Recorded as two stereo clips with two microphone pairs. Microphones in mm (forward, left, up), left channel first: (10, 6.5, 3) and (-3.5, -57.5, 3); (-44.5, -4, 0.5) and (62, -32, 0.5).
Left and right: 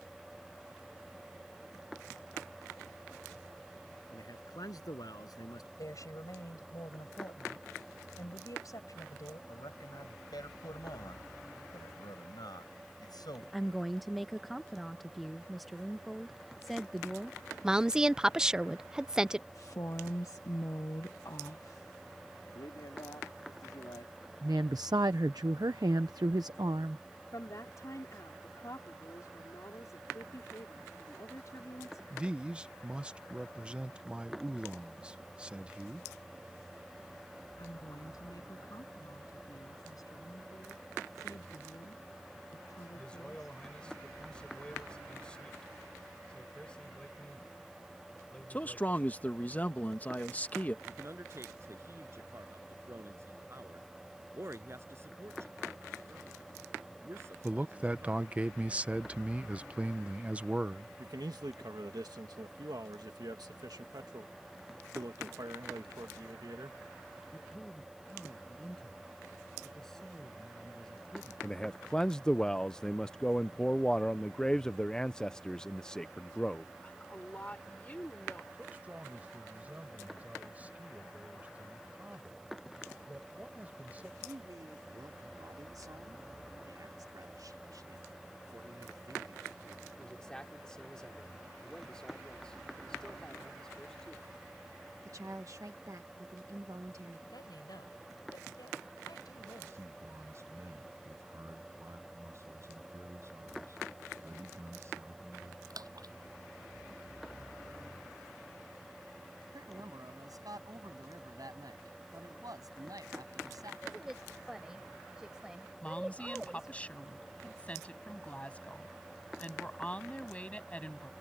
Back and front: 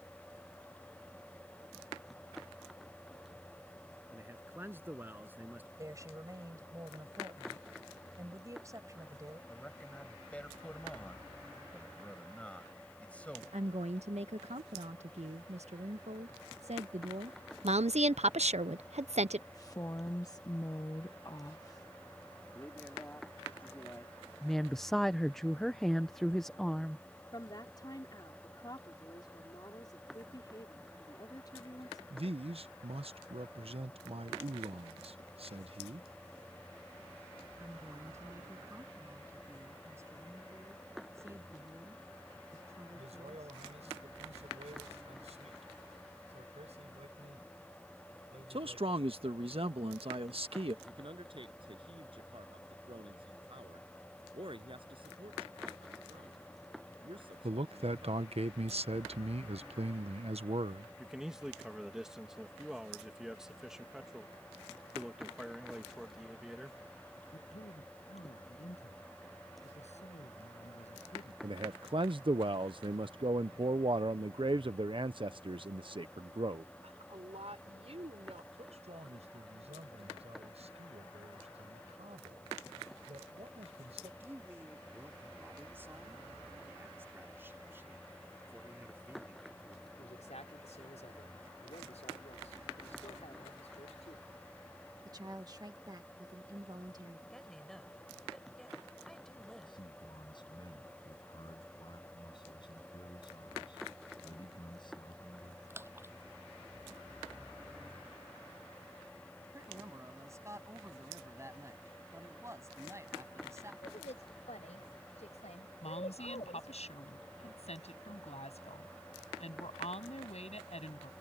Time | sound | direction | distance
4.1 | a man speaking | 55° left | ?
5.8 | a woman speaking | 45° left | ?
9.5 | a man speaking | 85° left | ?
13.5 | a woman speaking | 15° right | ?
17.6 | a woman speaking | 25° right | ?
19.5 | a woman speaking | 110° left | ?
22.4 | a man speaking | 90° left | ?
24.4 | a woman speaking | 110° right | ?
27.3 | a woman speaking | 110° left | ?
32.1 | a man speaking | 30° right | ?
37.6 | a woman speaking | 50° left | ?
43.0 | a man speaking | straight ahead | ?
48.5 | a man speaking | 10° left | ?
50.9 | a man speaking | 55° right | ?
57.4 | a man speaking | 35° right | ?
61.0 | a man speaking | 100° right | ?
67.3 | a man speaking | 160° left | ?
71.4 | a man speaking | 5° right | ?
76.8 | a woman speaking | 10° left | ?
78.5 | a man speaking | 35° right | ?
84.2 | a man speaking | 85° right | ?
90.0 | a man speaking | 160° left | ?
95.0 | a woman speaking | 70° right | ?
97.3 | a woman speaking | 80° left | ?
99.7 | a man speaking | 150° right | ?
105.7 | a splash | 85° right | ?
109.5 | a man speaking | 80° right | ?
113.8 | a woman speaking | 175° left | ?
115.8 | a woman speaking | 150° left | ?